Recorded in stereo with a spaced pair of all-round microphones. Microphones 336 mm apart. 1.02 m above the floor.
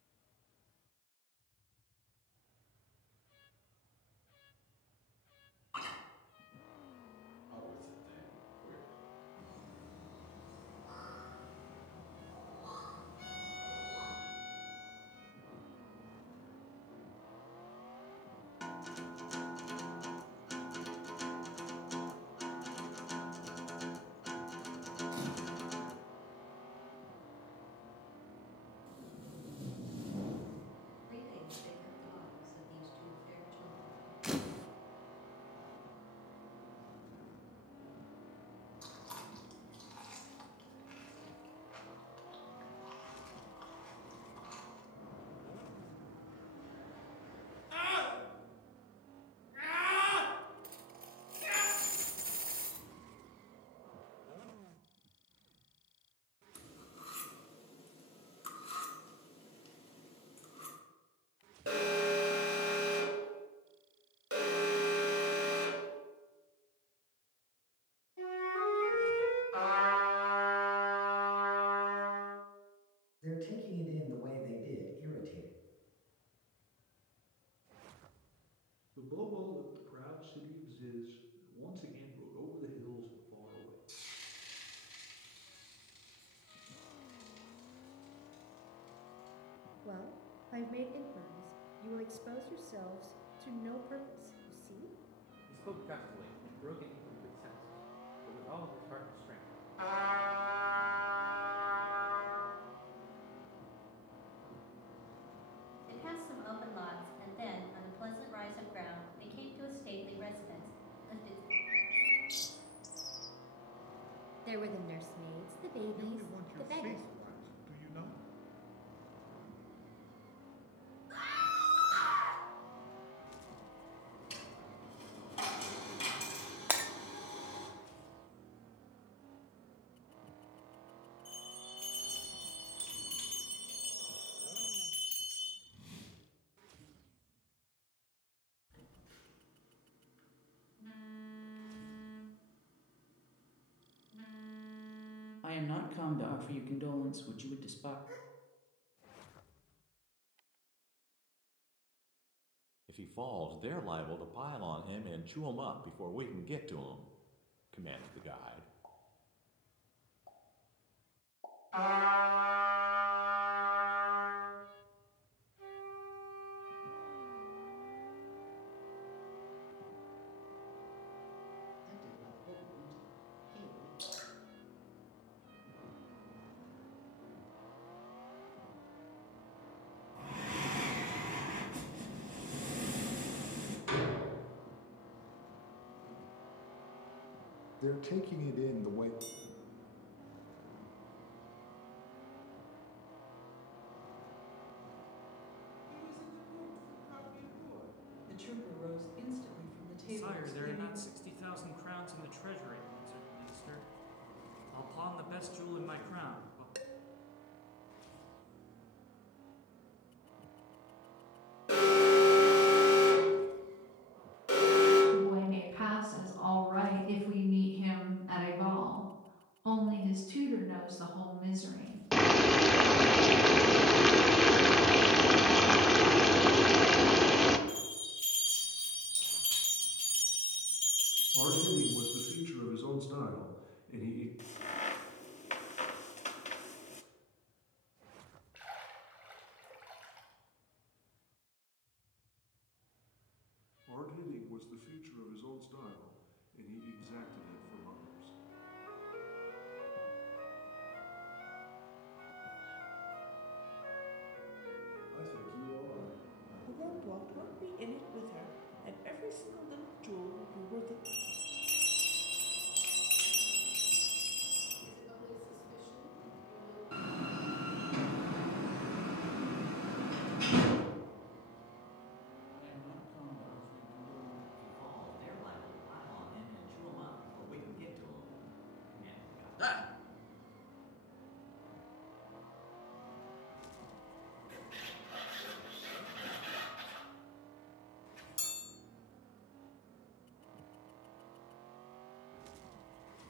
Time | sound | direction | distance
5.7 | chewing | 75° left (ahead or behind) | 2.5 m
7.5 | a man speaking | 60° left (ahead or behind) | 3 m
9.4 | laughter | 80° left | 5 m
13.2 | a violin | 70° left (ahead or behind) | 2 m
18.6 | a guitar | centre (ahead or behind) | 0.6 m
25.1 | a camera shutter | 10° right (ahead or behind) | 1.6 m
28.9 | tape being pulled | 15° right (ahead or behind) | 1.5 m
31.1 | a woman speaking | 80° left | 3.5 m
34.2 | a camera shutter | centre (ahead or behind) | 0.6 m
38.8 | chewing | 5° left (ahead or behind) | 1.5 m
45.0 | running footsteps | 60° left (ahead or behind) | 3 m
47.7 | a scream | 55° left (ahead or behind) | 2.5 m
50.6 | a dropped coin | 25° right (ahead or behind) | 0.7 m
56.5 | cutlery clinking | 15° left (ahead or behind) | 1.4 m
61.7 | an alarm | 40° right (ahead or behind) | 2.5 m
68.2 | a flute | 70° left (ahead or behind) | 4.5 m
69.5 | a trumpet | 65° left (ahead or behind) | 4 m
73.2 | a man speaking | 45° left (ahead or behind) | 4.5 m
79.0 | a man speaking | 60° right (ahead or behind) | 1.6 m
83.9 | frying | 75° left (ahead or behind) | 4.5 m
89.8 | a woman speaking | 30° right (ahead or behind) | 0.8 m
95.5 | a man speaking | 10° right (ahead or behind) | 1.0 m
99.8 | a trumpet | 65° left (ahead or behind) | 1.5 m
105.9 | a woman speaking | 5° left (ahead or behind) | 2.5 m
111.5 | a bird | 10° left (ahead or behind) | 0.5 m
114.5 | a woman speaking | 30° right (ahead or behind) | 0.9 m
115.9 | a man speaking | 30° right (ahead or behind) | 0.8 m
121.1 | a scream | 35° right (ahead or behind) | 0.7 m
124.3 | a dropped coin | 15° left (ahead or behind) | 3 m
126.7 | breaking glass | 5° right (ahead or behind) | 0.7 m
131.2 | a bell | 25° right (ahead or behind) | 2.5 m
135.7 | a whoosh | 75° left (ahead or behind) | 5.5 m
138.7 | a phone buzzing | 40° left (ahead or behind) | 4 m
145.4 | a woman speaking | 20° left (ahead or behind) | 1.3 m
148.1 | a gasp | 40° right (ahead or behind) | 1.9 m
152.9 | a man speaking | 15° right (ahead or behind) | 0.5 m
158.8 | a pop | 60° left (ahead or behind) | 0.8 m
161.7 | a trumpet | 75° left (ahead or behind) | 5 m
165.6 | a flute | 75° right (ahead or behind) | 1.2 m
171.8 | a man speaking | 35° right (ahead or behind) | 1.7 m
174.0 | dripping | 25° left (ahead or behind) | 2.5 m
180.2 | breathing | 25° right (ahead or behind) | 1.4 m
183.9 | a door slam | 65° right (ahead or behind) | 1.9 m
187.8 | a man speaking | 80° left | 0.6 m
189.2 | a chime | 60° left (ahead or behind) | 2.0 m
195.9 | a woman speaking | 70° right (ahead or behind) | 2.5 m
198.3 | a woman speaking | centre (ahead or behind) | 3 m
200.1 | a man speaking | 50° left (ahead or behind) | 1.1 m
206.8 | dishes clattering | 50° right (ahead or behind) | 0.6 m
211.7 | an alarm | 45° left (ahead or behind) | 3.5 m
215.1 | a woman speaking | 45° right (ahead or behind) | 1.5 m
222.1 | boiling | centre (ahead or behind) | 0.7 m
227.7 | a bell | 80° left | 3 m
231.3 | a man speaking | 60° left (ahead or behind) | 1.9 m
234.4 | a crack | 20° left (ahead or behind) | 0.5 m
238.5 | a splash | 5° right (ahead or behind) | 1.4 m
243.9 | a man speaking | 65° left (ahead or behind) | 1.0 m
248.5 | a flute | 55° right (ahead or behind) | 0.9 m
255.1 | a man speaking | 60° left (ahead or behind) | 1.6 m
256.7 | a woman speaking | 25° right (ahead or behind) | 1.3 m
261.1 | a bell | 60° left (ahead or behind) | 2.0 m
264.8 | a woman speaking | 25° right (ahead or behind) | 2.5 m
266.9 | a door slam | 55° right (ahead or behind) | 1.6 m
272.6 | a woman speaking | 15° left (ahead or behind) | 1.5 m
274.5 | a man speaking | 70° right (ahead or behind) | 2.5 m
279.6 | a shout | 40° left (ahead or behind) | 0.8 m
284.5 | a squeak | 25° right (ahead or behind) | 3 m
288.4 | a chime | 70° left (ahead or behind) | 4 m